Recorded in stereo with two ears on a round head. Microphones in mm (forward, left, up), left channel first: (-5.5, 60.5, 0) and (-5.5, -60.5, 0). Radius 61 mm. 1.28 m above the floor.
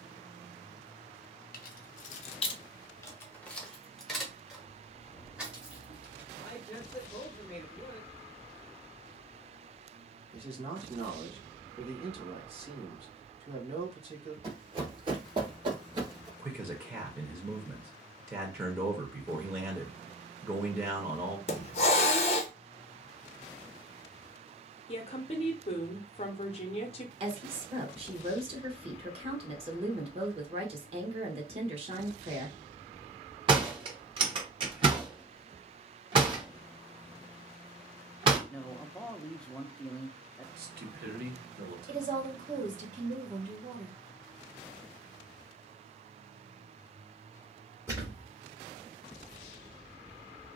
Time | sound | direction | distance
1.5 | keys jangling | 70° left (ahead or behind) | 0.6 m
6.3 | a man speaking | 10° right (ahead or behind) | 1.8 m
10.3 | a man speaking | 45° right (ahead or behind) | 1.2 m
14.4 | running footsteps | 35° right (ahead or behind) | 1.8 m
16.4 | a man speaking | 15° right (ahead or behind) | 0.8 m
21.5 | a hiss | 50° left (ahead or behind) | 0.6 m
24.9 | a woman speaking | 45° left (ahead or behind) | 0.8 m
27.2 | a woman speaking | 45° right (ahead or behind) | 1.0 m
33.5 | a door slam | 35° right (ahead or behind) | 0.9 m
38.5 | a man speaking | 5° left (ahead or behind) | 0.7 m
40.6 | a man speaking | 75° right (ahead or behind) | 1.1 m
41.9 | a woman speaking | 65° right (ahead or behind) | 1.7 m
47.9 | a thud | 20° right (ahead or behind) | 2.5 m